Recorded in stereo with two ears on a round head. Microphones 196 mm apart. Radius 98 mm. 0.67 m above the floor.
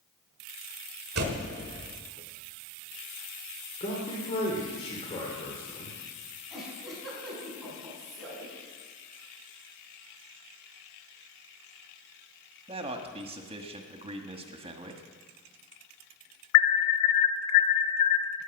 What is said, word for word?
God be praised, she cried earnestly. That ought to be sufficient, agreed Mister Fenwick.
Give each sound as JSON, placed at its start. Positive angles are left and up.
{"t": 1.1, "sound": "a door slam", "side_deg": -50, "distance_m": 5.0}
{"t": 3.8, "sound": "a man speaking", "side_deg": 25, "distance_m": 2.5}
{"t": 6.5, "sound": "a giggle", "side_deg": 0, "distance_m": 4.5}
{"t": 12.7, "sound": "a man speaking", "side_deg": -25, "distance_m": 1.3}
{"t": 16.5, "sound": "an alarm", "side_deg": 75, "distance_m": 1.3}